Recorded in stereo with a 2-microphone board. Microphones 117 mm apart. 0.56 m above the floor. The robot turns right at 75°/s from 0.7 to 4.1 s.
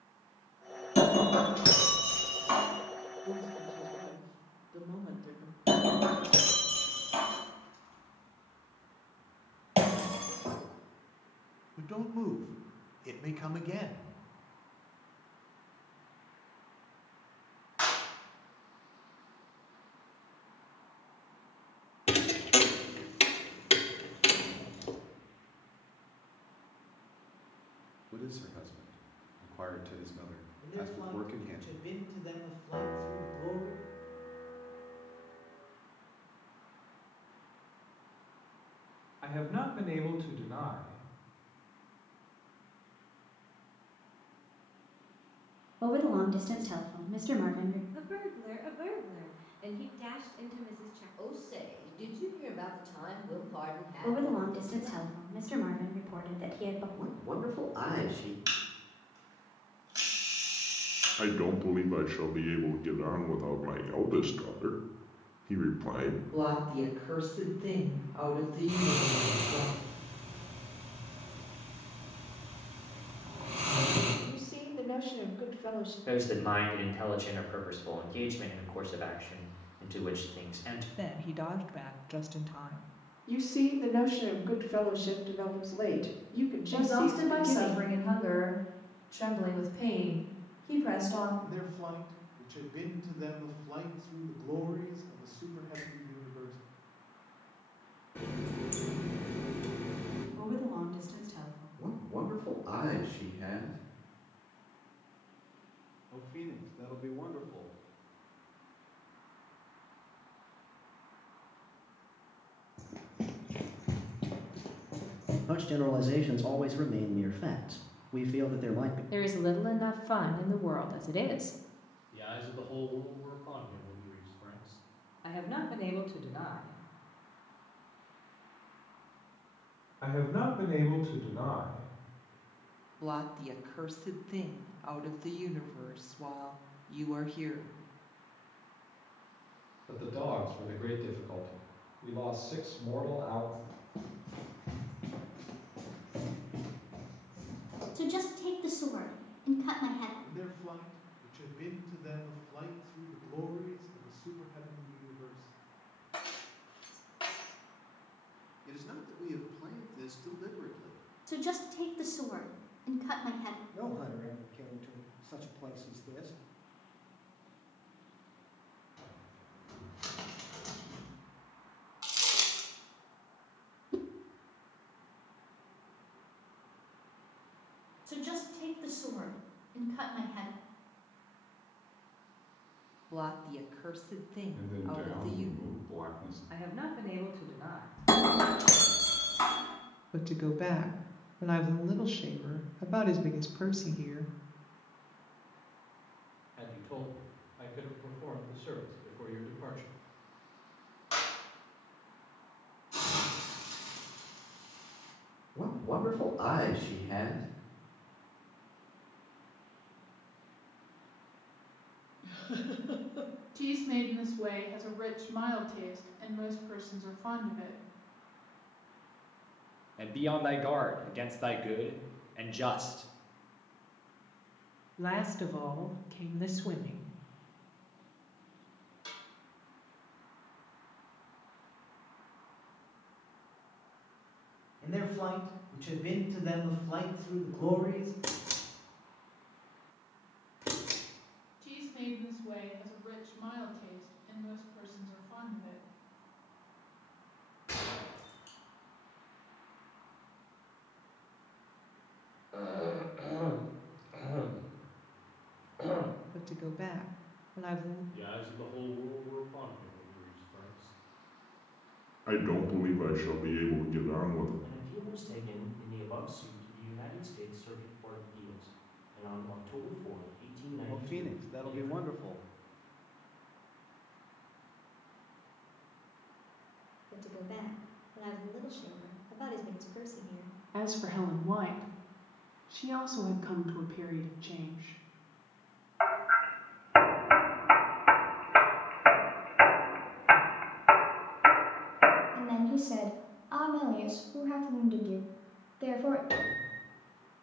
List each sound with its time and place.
0.9 s breaking glass: 85° left, 2.5 m; by 2.7 s 150° right, 2.5 m
3.2 s a woman speaking: 135° right, 1.0 m; by 5.6 s 70° right, 1.0 m
5.7 s breaking glass: 60° right (ahead or behind), 1.2 m
11.8 s a man speaking: 5° right (ahead or behind), 0.8 m
17.8 s a clap: 15° left (ahead or behind), 3 m
22.1 s a thud: 65° left (ahead or behind), 0.5 m
28.1 s a man speaking: 15° right (ahead or behind), 0.8 m
30.6 s a man speaking: 55° left (ahead or behind), 1.3 m
32.7 s a piano: 45° left (ahead or behind), 0.8 m
39.2 s a man speaking: 10° right (ahead or behind), 1.4 m
45.8 s a woman speaking: 35° right (ahead or behind), 0.9 m
47.9 s a woman speaking: 20° right (ahead or behind), 1.3 m
51.2 s a woman speaking: 5° left (ahead or behind), 3 m
54.0 s a woman speaking: 10° right (ahead or behind), 2 m
57.0 s a man speaking: 25° right (ahead or behind), 1.4 m
58.5 s a camera shutter: 30° right (ahead or behind), 2.0 m
61.2 s a man speaking: 5° right (ahead or behind), 0.8 m
66.3 s a woman speaking: 15° right (ahead or behind), 1.7 m
68.7 s snoring: 70° right (ahead or behind), 1.1 m
74.2 s a woman speaking: 40° left (ahead or behind), 1.2 m
76.1 s a man speaking: 25° left (ahead or behind), 1.4 m
81.0 s a woman speaking: centre (ahead or behind), 0.6 m
83.3 s a woman speaking: 30° left (ahead or behind), 1.4 m
86.7 s a woman speaking: 30° left (ahead or behind), 2 m
91.4 s a man speaking: 35° right (ahead or behind), 1.1 m
95.7 s a finger snap: 25° left (ahead or behind), 2.5 m
98.2 s a running tap: 20° left (ahead or behind), 0.9 m
100.4 s a woman speaking: 45° right (ahead or behind), 1.4 m
101.8 s a man speaking: 25° right (ahead or behind), 2.5 m
106.1 s a man speaking: 15° left (ahead or behind), 1.3 m
112.8 s running footsteps: 35° right (ahead or behind), 0.8 m; by 115.4 s 65° left (ahead or behind), 1.9 m
115.5 s a man speaking: 10° right (ahead or behind), 0.6 m
119.1 s a woman speaking: 35° left (ahead or behind), 0.7 m
122.1 s a man speaking: 40° left (ahead or behind), 2 m
125.2 s a man speaking: 50° left (ahead or behind), 1.1 m
130.0 s a man speaking: 30° left (ahead or behind), 2.5 m
133.0 s a woman speaking: 5° right (ahead or behind), 0.7 m
139.9 s a man speaking: 20° left (ahead or behind), 1.9 m
143.5 s running footsteps: 55° left (ahead or behind), 2.5 m; by 147.8 s 20° right (ahead or behind), 5 m
147.9 s a woman speaking: 45° left (ahead or behind), 1.6 m
150.2 s a man speaking: centre (ahead or behind), 1.0 m
156.1 s keys jangling: 45° left (ahead or behind), 0.8 m
158.7 s a man speaking: centre (ahead or behind), 1.1 m
161.3 s a woman speaking: 25° left (ahead or behind), 1.1 m
163.7 s a man speaking: 10° left (ahead or behind), 1.1 m
169.0 s a cupboard door: centre (ahead or behind), 2.5 m
172.0 s crumpling: 35° right (ahead or behind), 1.5 m
173.9 s a whoosh: 45° right (ahead or behind), 0.5 m
178.1 s a woman speaking: 20° right (ahead or behind), 2 m
183.1 s a woman speaking: 5° right (ahead or behind), 0.6 m
184.6 s a man speaking: 10° right (ahead or behind), 1.6 m
186.5 s a man speaking: 20° right (ahead or behind), 0.8 m
188.0 s breaking glass: 30° left (ahead or behind), 1.0 m
190.1 s a woman speaking: 5° left (ahead or behind), 0.7 m
196.6 s a man speaking: 20° left (ahead or behind), 1.5 m
201.1 s a clap: 65° left (ahead or behind), 2 m
202.9 s a hiss: 85° left, 3 m
205.6 s a man speaking: 40° left (ahead or behind), 3 m
212.2 s a giggle: 35° left (ahead or behind), 0.7 m
213.6 s a woman speaking: 30° right (ahead or behind), 1.4 m
220.0 s a man speaking: 5° right (ahead or behind), 0.6 m
225.0 s a woman speaking: 25° left (ahead or behind), 0.7 m
229.1 s a snare drum: 45° left (ahead or behind), 2.5 m
234.8 s a man speaking: 20° left (ahead or behind), 2.5 m
238.2 s a camera shutter: 25° right (ahead or behind), 1.0 m
241.6 s a woman speaking: 70° left (ahead or behind), 2 m
247.7 s a gunshot: 25° left (ahead or behind), 1.7 m
252.5 s a cough: centre (ahead or behind), 1.9 m
256.3 s a woman speaking: centre (ahead or behind), 0.7 m
258.1 s a man speaking: 60° left (ahead or behind), 2.5 m
262.3 s a man speaking: 25° left (ahead or behind), 1.0 m
264.6 s a man speaking: 55° left (ahead or behind), 3 m
270.9 s a man speaking: 10° left (ahead or behind), 0.7 m
277.1 s a woman speaking: 60° left (ahead or behind), 1.5 m
280.7 s a woman speaking: 40° right (ahead or behind), 0.8 m
286.0 s hammering: centre (ahead or behind), 1.1 m
292.4 s a woman speaking: 10° right (ahead or behind), 0.8 m
296.3 s a piano: 65° left (ahead or behind), 0.8 m